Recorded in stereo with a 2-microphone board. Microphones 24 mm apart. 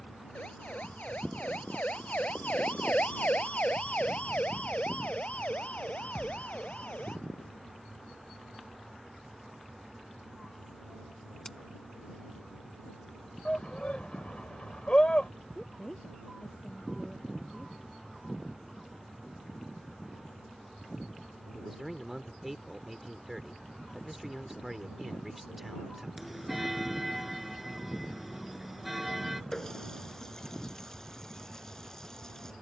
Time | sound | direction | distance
0.3 | a siren | 80° left | ?
6.2 | a thud | 65° left (ahead or behind) | ?
11.4 | a crack | 15° left (ahead or behind) | ?
13.4 | a shout | 45° left (ahead or behind) | ?
15.5 | a woman speaking | 30° left (ahead or behind) | ?
21.6 | a man speaking | 10° right (ahead or behind) | ?
26.2 | a bell | 5° right (ahead or behind) | ?
29.5 | a running tap | 25° left (ahead or behind) | ?